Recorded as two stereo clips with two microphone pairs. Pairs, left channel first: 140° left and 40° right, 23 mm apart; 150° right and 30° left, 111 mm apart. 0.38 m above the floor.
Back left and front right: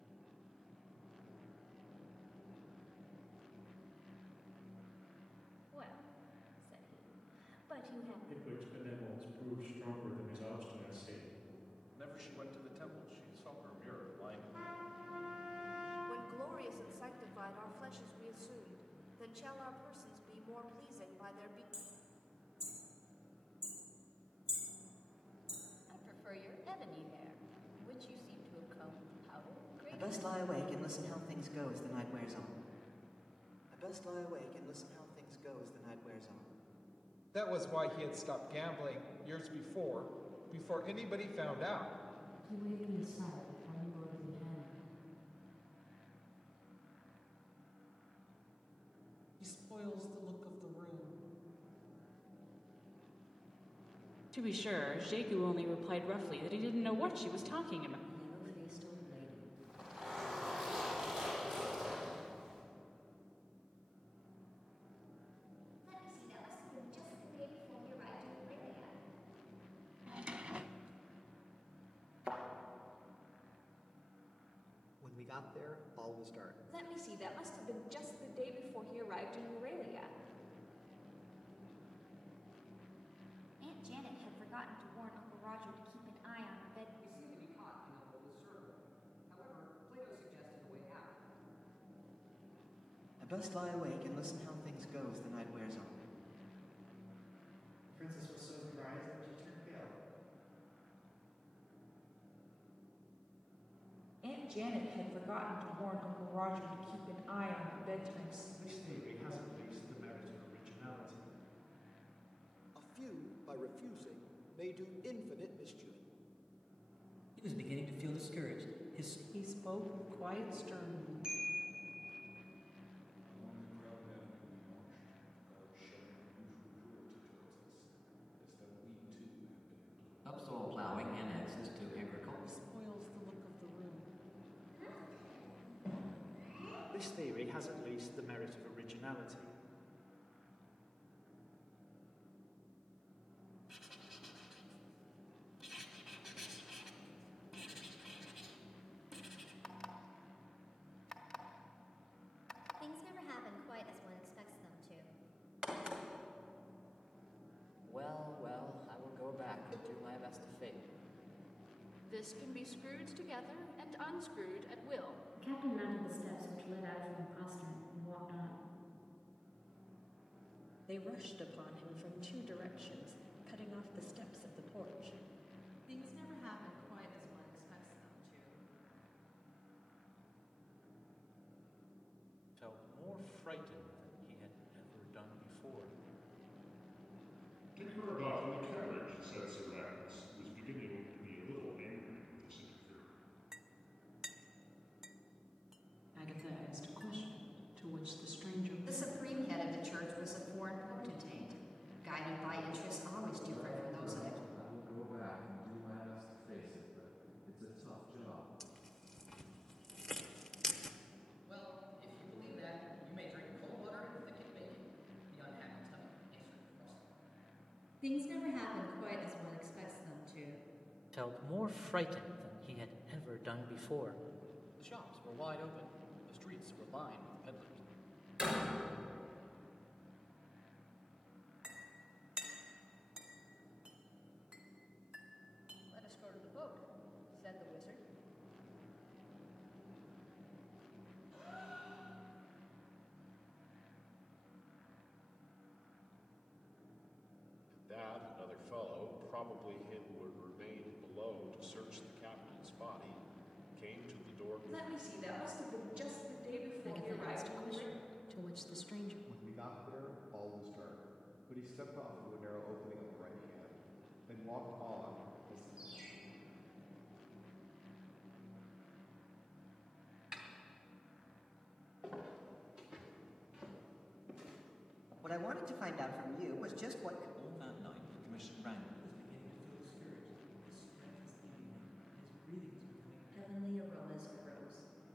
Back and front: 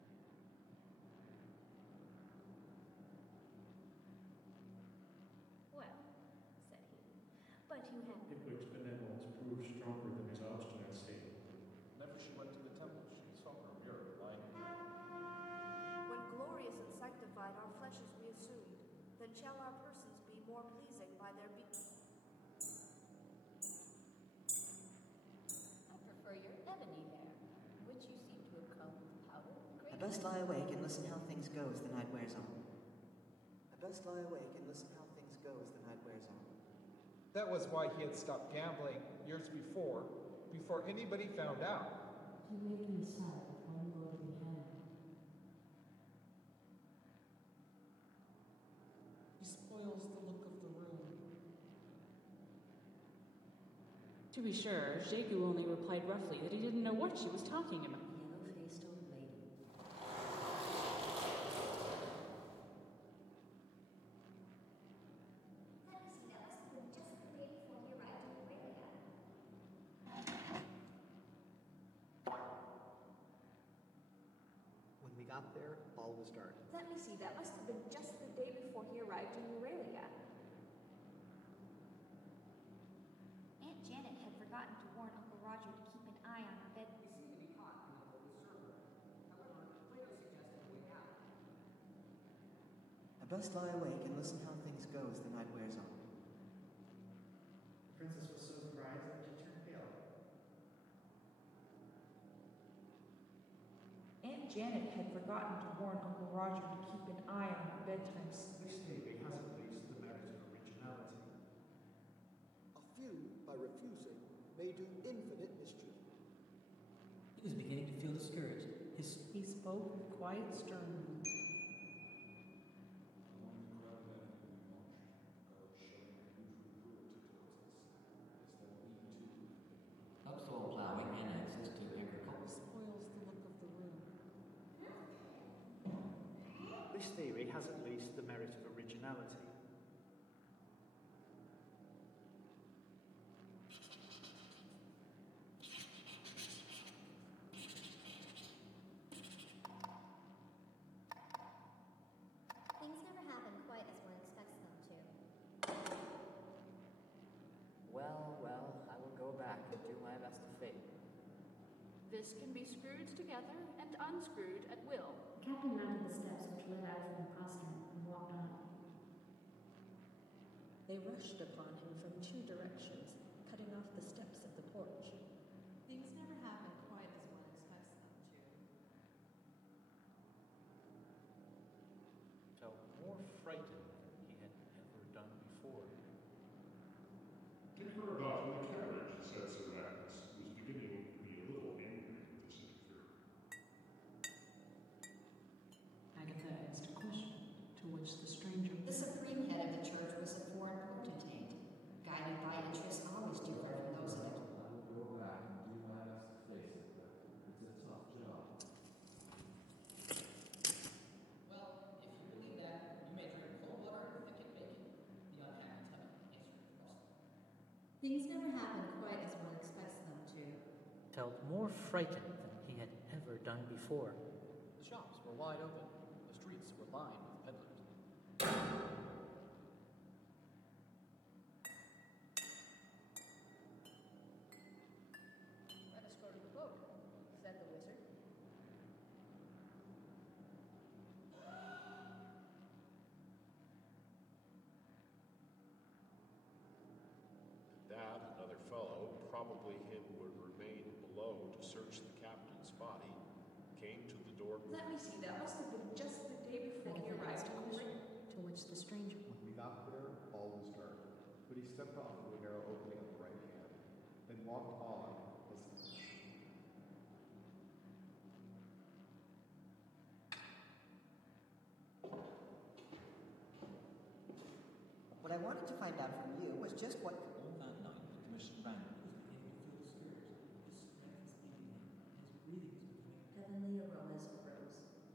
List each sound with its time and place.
5.7 s a woman speaking: 60° right, 2 m
8.3 s a man speaking: 55° right, 5.5 m
11.9 s a man speaking: 15° left, 2 m
14.5 s a trumpet: 60° right, 3.5 m
16.1 s a woman speaking: 90° right, 1.5 m
21.7 s hammering: 5° left, 6.5 m
25.9 s a woman speaking: 100° right, 1.8 m
29.9 s a man speaking: 60° right, 1.7 m
33.7 s a man speaking: 70° left, 1.4 m
37.3 s a woman speaking: 115° right, 1.4 m
42.4 s a woman speaking: 30° left, 3 m
49.4 s a woman speaking: 25° left, 2 m
54.3 s a woman speaking: 20° left, 1.2 m
58.1 s a woman speaking: 55° right, 3 m
59.6 s a zipper: 5° right, 5.5 m
65.8 s a woman speaking: 85° right, 4 m
70.1 s a drawer: 25° right, 0.5 m
72.3 s a thud: 15° right, 3 m
75.0 s a man speaking: 20° right, 0.8 m
76.7 s a woman speaking: 30° left, 1.1 m
83.6 s a woman speaking: 50° right, 2 m
87.0 s a man speaking: 85° right, 4.5 m
93.2 s a man speaking: 20° right, 1.9 m
97.9 s a man speaking: 45° right, 6 m
104.2 s a woman speaking: 45° right, 1.5 m
108.6 s a man speaking: 80° right, 3.5 m
112.8 s a man speaking: 35° left, 1.2 m
117.4 s a man speaking: 100° right, 2.5 m
119.3 s a woman speaking: 40° right, 2 m
121.2 s a chime: 85° right, 5 m
123.3 s a man speaking: 5° right, 5 m
130.2 s a man speaking: 20° left, 3.5 m
132.4 s a woman speaking: 5° right, 1.5 m
134.7 s a child speaking: 5° left, 5 m
136.9 s a man speaking: 90° right, 1.3 m
143.7 s writing: 30° left, 1.4 m
149.6 s an alarm clock: 75° left, 1.1 m
152.8 s a woman speaking: 135° right, 1.2 m
155.6 s a crack: 50° right, 2 m
157.9 s a man speaking: 20° left, 1.5 m
159.7 s a cowbell: 85° right, 1.1 m
162.1 s a woman speaking: 35° left, 1.1 m
165.4 s a woman speaking: 90° right, 4 m
170.9 s a woman speaking: straight ahead, 1.8 m
175.9 s a woman speaking: 25° right, 3.5 m
182.6 s a man speaking: 85° left, 1.2 m
187.8 s a man speaking: 80° right, 6.5 m
193.5 s a clink: 40° right, 0.6 m
196.2 s a woman speaking: 45° right, 3.5 m
198.9 s a woman speaking: 10° left, 4 m
203.4 s a man speaking: 20° left, 4.5 m
208.6 s tearing paper: 145° right, 0.9 m
211.5 s a man speaking: 10° left, 5 m
218.0 s a woman speaking: 95° right, 3 m
221.1 s a man speaking: 5° right, 0.9 m
224.8 s a man speaking: 155° right, 1.1 m
228.4 s a door slam: 5° left, 5.5 m
231.6 s a clink: 70° right, 1.9 m
235.9 s a woman speaking: 150° right, 1.4 m
241.3 s a gasp: straight ahead, 6 m
247.7 s a man speaking: 55° right, 1.5 m
254.7 s a woman speaking: 55° right, 5 m
256.8 s a woman speaking: 150° right, 1.4 m
259.3 s a man speaking: 60° right, 1.6 m
265.8 s a ringtone: 45° right, 6.5 m
270.3 s a snare drum: 90° right, 2 m
272.0 s footsteps: 5° left, 3.5 m; by 276.2 s 15° right, 5 m
275.2 s a man speaking: straight ahead, 1.8 m
277.4 s a man speaking: 45° left, 1.8 m
279.0 s a man speaking: 15° left, 6 m
283.3 s a woman speaking: 25° right, 5.5 m